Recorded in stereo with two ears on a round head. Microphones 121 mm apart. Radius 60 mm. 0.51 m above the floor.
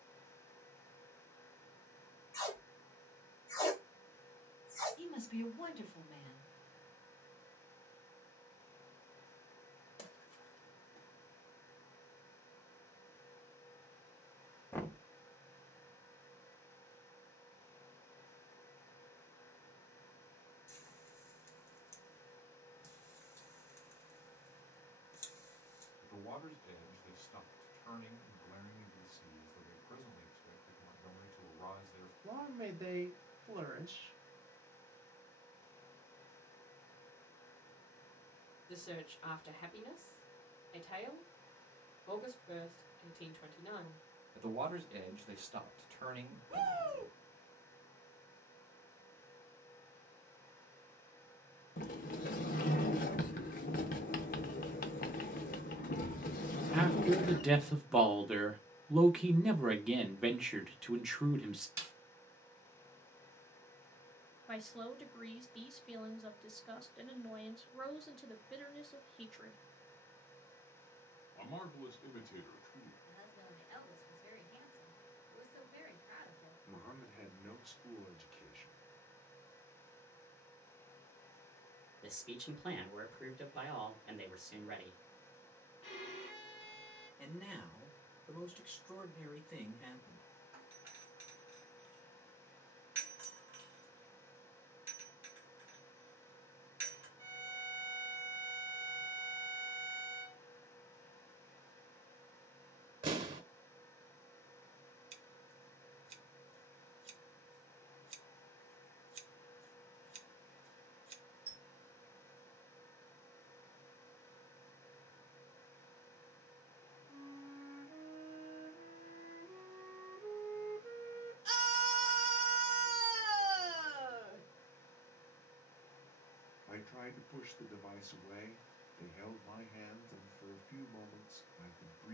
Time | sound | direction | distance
2.3 | tape being pulled | 25° left (ahead or behind) | 1.0 m
5.0 | a woman speaking | 40° left (ahead or behind) | 1.1 m
10.0 | a splash | 40° left (ahead or behind) | 1.4 m
14.7 | knocking | 15° left (ahead or behind) | 0.5 m
20.7 | frying | 20° left (ahead or behind) | 0.9 m
26.0 | a man speaking | 30° left (ahead or behind) | 1.4 m
32.2 | a woman speaking | 25° right (ahead or behind) | 0.9 m
38.7 | a woman speaking | 35° left (ahead or behind) | 1.6 m
44.4 | a man speaking | 50° right (ahead or behind) | 1.1 m
46.5 | a shout | 35° right (ahead or behind) | 1.2 m
51.8 | a sliding door | 65° left (ahead or behind) | 0.5 m
56.7 | a man speaking | 5° right (ahead or behind) | 0.8 m
61.8 | a snare drum | 20° right (ahead or behind) | 1.7 m
64.5 | a woman speaking | centre (ahead or behind) | 0.7 m
71.3 | a man speaking | 25° left (ahead or behind) | 1.0 m
73.0 | a woman speaking | 30° right (ahead or behind) | 1.5 m
76.7 | a man speaking | centre (ahead or behind) | 0.8 m
82.0 | a man speaking | centre (ahead or behind) | 1.2 m
85.8 | a violin | 35° left (ahead or behind) | 1.7 m
87.2 | a man speaking | 10° left (ahead or behind) | 1.2 m
90.5 | a doorbell | 15° right (ahead or behind) | 1.5 m
97.2 | a violin | 30° left (ahead or behind) | 1.6 m
103.0 | an explosion | 40° right (ahead or behind) | 0.9 m
105.1 | scissors | 45° right (ahead or behind) | 0.8 m
111.5 | a squeak | 15° right (ahead or behind) | 0.9 m
117.1 | a flute | 10° right (ahead or behind) | 1.2 m
121.5 | a scream | 40° right (ahead or behind) | 0.9 m
126.7 | a man speaking | 15° left (ahead or behind) | 0.9 m